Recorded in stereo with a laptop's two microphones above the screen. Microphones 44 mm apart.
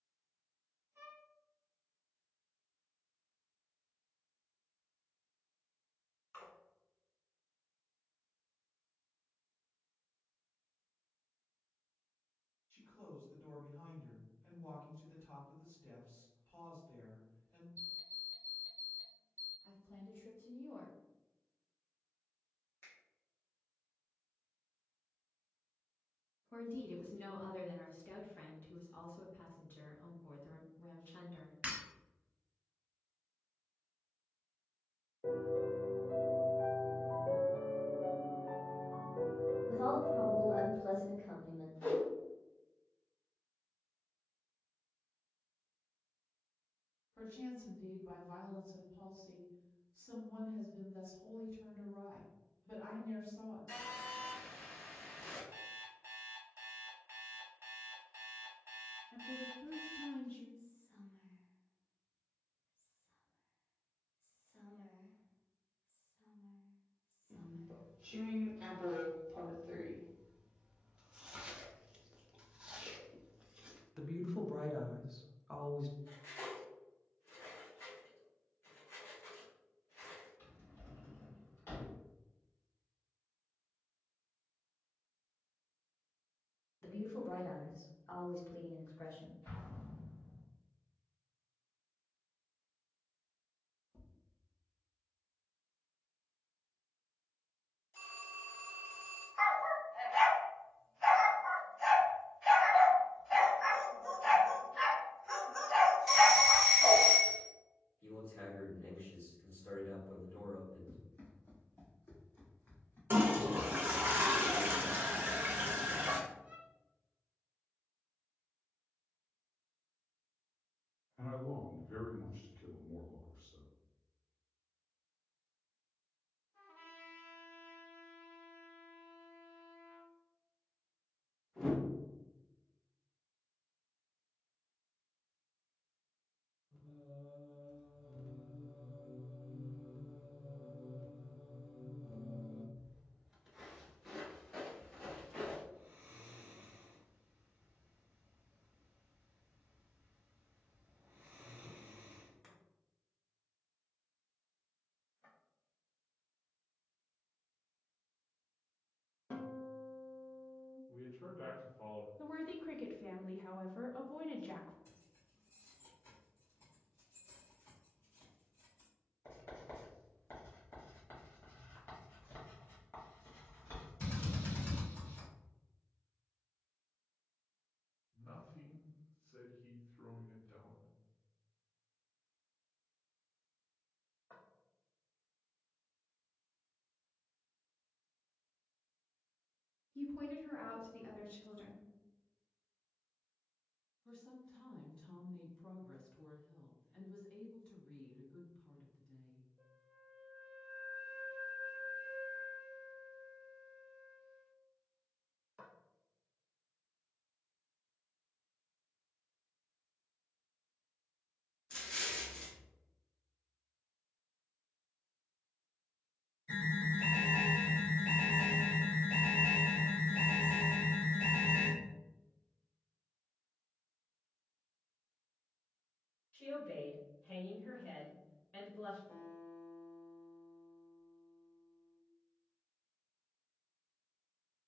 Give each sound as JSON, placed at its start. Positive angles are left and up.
{"t": 0.9, "sound": "a violin", "side_deg": -60, "distance_m": 0.8}
{"t": 6.3, "sound": "a splash", "side_deg": 65, "distance_m": 1.7}
{"t": 12.7, "sound": "a man speaking", "side_deg": 85, "distance_m": 1.9}
{"t": 17.8, "sound": "an alarm clock", "side_deg": -55, "distance_m": 0.6}
{"t": 19.6, "sound": "a woman speaking", "side_deg": 50, "distance_m": 1.0}
{"t": 22.8, "sound": "a finger snap", "side_deg": 70, "distance_m": 1.4}
{"t": 26.5, "sound": "a woman speaking", "side_deg": 45, "distance_m": 0.9}
{"t": 31.6, "sound": "breaking glass", "side_deg": -25, "distance_m": 1.2}
{"t": 35.2, "sound": "a piano", "side_deg": 35, "distance_m": 0.6}
{"t": 39.7, "sound": "a woman speaking", "side_deg": 60, "distance_m": 0.9}
{"t": 41.8, "sound": "a whoosh", "side_deg": 45, "distance_m": 1.2}
{"t": 47.2, "sound": "a woman speaking", "side_deg": 70, "distance_m": 1.8}
{"t": 53.7, "sound": "a phone buzzing", "side_deg": 75, "distance_m": 1.8}
{"t": 55.5, "sound": "an alarm clock", "side_deg": -65, "distance_m": 0.6}
{"t": 59.1, "sound": "a woman speaking", "side_deg": 75, "distance_m": 1.6}
{"t": 60.6, "sound": "whispering", "side_deg": 50, "distance_m": 0.8}
{"t": 67.3, "sound": "chewing", "side_deg": -25, "distance_m": 0.6}
{"t": 74.0, "sound": "a woman speaking", "side_deg": -10, "distance_m": 0.6}
{"t": 76.1, "sound": "cutlery clinking", "side_deg": 75, "distance_m": 1.1}
{"t": 80.4, "sound": "a drawer", "side_deg": 75, "distance_m": 1.6}
{"t": 86.8, "sound": "a woman speaking", "side_deg": 80, "distance_m": 1.0}
{"t": 89.5, "sound": "an explosion", "side_deg": 85, "distance_m": 1.8}
{"t": 93.9, "sound": "tapping", "side_deg": 65, "distance_m": 1.2}
{"t": 97.9, "sound": "a phone ringing", "side_deg": 85, "distance_m": 2.0}
{"t": 99.4, "sound": "a dog barking", "side_deg": 10, "distance_m": 0.5}
{"t": 106.1, "sound": "a doorbell", "side_deg": 5, "distance_m": 0.7}
{"t": 108.0, "sound": "a man speaking", "side_deg": 60, "distance_m": 2.0}
{"t": 110.9, "sound": "running footsteps", "side_deg": 35, "distance_m": 1.6}
{"t": 113.1, "sound": "a toilet flushing", "side_deg": -50, "distance_m": 0.7}
{"t": 116.5, "sound": "a violin", "side_deg": -30, "distance_m": 0.8}
{"t": 121.2, "sound": "a man speaking", "side_deg": 65, "distance_m": 1.8}
{"t": 126.5, "sound": "a trumpet", "side_deg": 70, "distance_m": 1.8}
{"t": 131.6, "sound": "a whoosh", "side_deg": 15, "distance_m": 0.5}
{"t": 136.7, "sound": "singing", "side_deg": -5, "distance_m": 0.7}
{"t": 142.8, "sound": "footsteps", "side_deg": -20, "distance_m": 1.1}
{"t": 145.7, "sound": "snoring", "side_deg": -55, "distance_m": 0.6}
{"t": 152.4, "sound": "chopping", "side_deg": 0, "distance_m": 0.7}
{"t": 155.2, "sound": "footsteps", "side_deg": 45, "distance_m": 1.5}
{"t": 159.3, "sound": "a guitar", "side_deg": 45, "distance_m": 0.9}
{"t": 160.9, "sound": "a man speaking", "side_deg": 70, "distance_m": 0.9}
{"t": 162.2, "sound": "a woman speaking", "side_deg": 25, "distance_m": 0.5}
{"t": 164.8, "sound": "keys jangling", "side_deg": 90, "distance_m": 1.6}
{"t": 169.2, "sound": "writing", "side_deg": 60, "distance_m": 1.0}
{"t": 174.0, "sound": "a drill", "side_deg": 50, "distance_m": 1.4}
{"t": 178.1, "sound": "a man speaking", "side_deg": 50, "distance_m": 1.4}
{"t": 184.3, "sound": "footsteps", "side_deg": 60, "distance_m": 2.0}
{"t": 189.9, "sound": "a woman speaking", "side_deg": 40, "distance_m": 0.9}
{"t": 194.1, "sound": "a woman speaking", "side_deg": 20, "distance_m": 1.3}
{"t": 199.6, "sound": "a flute", "side_deg": -20, "distance_m": 0.7}
{"t": 205.6, "sound": "footsteps", "side_deg": -30, "distance_m": 1.2}
{"t": 211.7, "sound": "an explosion", "side_deg": 25, "distance_m": 0.6}
{"t": 216.5, "sound": "an alarm", "side_deg": 40, "distance_m": 1.5}
{"t": 226.3, "sound": "a woman speaking", "side_deg": 40, "distance_m": 0.8}
{"t": 229.1, "sound": "a guitar", "side_deg": 75, "distance_m": 1.8}